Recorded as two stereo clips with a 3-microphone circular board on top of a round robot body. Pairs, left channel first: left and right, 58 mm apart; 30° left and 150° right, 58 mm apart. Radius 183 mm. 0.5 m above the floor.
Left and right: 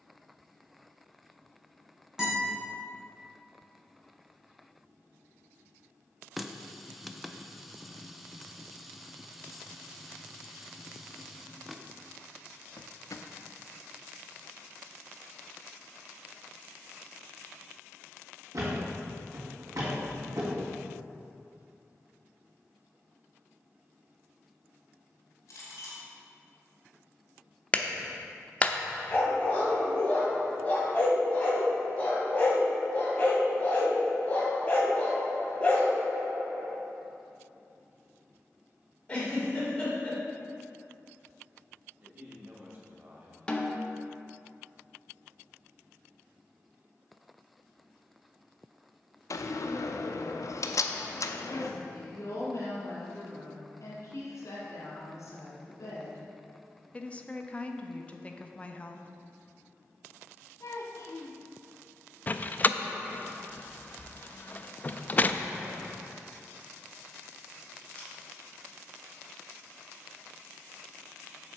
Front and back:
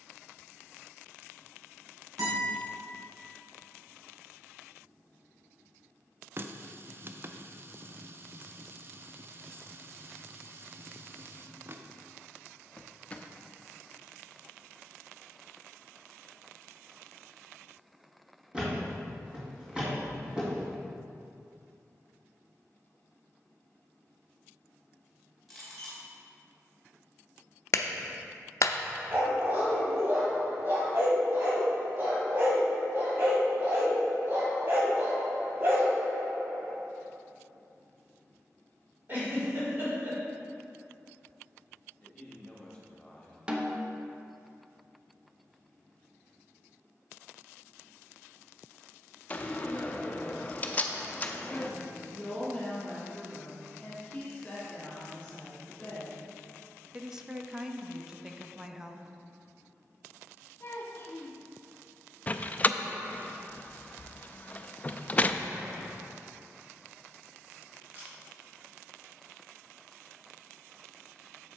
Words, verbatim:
The old man left the room, and Keith sat down on the side of the bed. "It is very kind of you to think of my health."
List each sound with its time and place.
2.2 s a guitar: 165° right, 3 m
6.4 s a running tap: 175° right, 0.6 m
12.8 s a drawer: 95° left, 0.6 m
18.5 s a thud: 75° right, 2 m
25.5 s a clink: 120° left, 2.5 m
27.7 s a clap: 30° left, 0.7 m
29.1 s a dog barking: 155° left, 1.7 m
39.1 s a giggle: 160° left, 2.5 m
42.0 s a man speaking: 40° right, 2 m
43.5 s a snare drum: 150° left, 1.2 m
49.3 s a door slam: 90° left, 0.6 m
51.5 s a woman speaking: 100° left, 2 m
56.9 s a woman speaking: 140° left, 0.8 m
60.6 s a child speaking: 75° left, 1.2 m
62.3 s a door slam: 65° left, 0.6 m
67.9 s a camera shutter: 155° left, 3 m